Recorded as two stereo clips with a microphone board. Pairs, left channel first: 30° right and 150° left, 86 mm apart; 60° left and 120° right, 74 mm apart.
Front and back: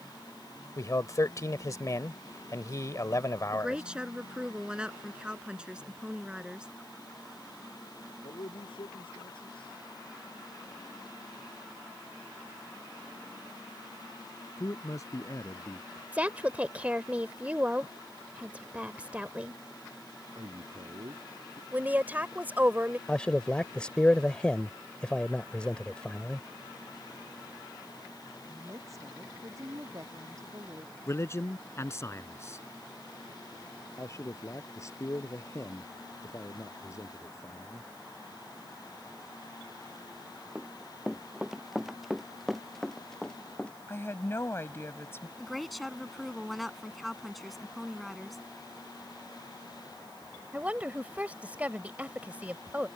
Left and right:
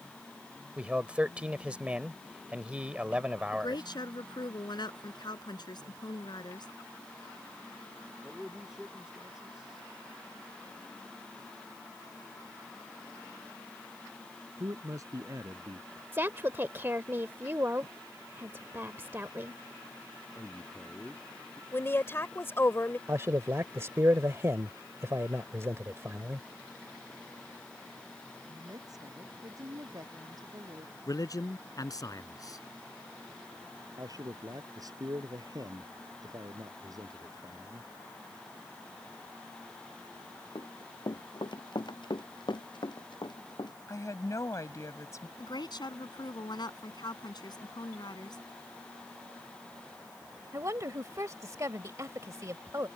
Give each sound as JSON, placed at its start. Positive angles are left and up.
{"t": 0.8, "sound": "a man speaking", "azimuth_deg": -55}
{"t": 3.5, "sound": "a woman speaking", "azimuth_deg": 70}
{"t": 8.2, "sound": "a man speaking", "azimuth_deg": -40}
{"t": 14.6, "sound": "a man speaking", "azimuth_deg": -80}
{"t": 16.1, "sound": "a woman speaking", "azimuth_deg": -150}
{"t": 20.4, "sound": "a man speaking", "azimuth_deg": 130}
{"t": 21.7, "sound": "a woman speaking", "azimuth_deg": 90}
{"t": 23.1, "sound": "a man speaking", "azimuth_deg": -100}
{"t": 28.4, "sound": "a woman speaking", "azimuth_deg": -160}
{"t": 31.1, "sound": "a man speaking", "azimuth_deg": 25}
{"t": 34.0, "sound": "a man speaking", "azimuth_deg": -85}
{"t": 40.5, "sound": "running footsteps", "azimuth_deg": 70}
{"t": 43.9, "sound": "a woman speaking", "azimuth_deg": 25}
{"t": 45.4, "sound": "a woman speaking", "azimuth_deg": 60}
{"t": 50.5, "sound": "a woman speaking", "azimuth_deg": -145}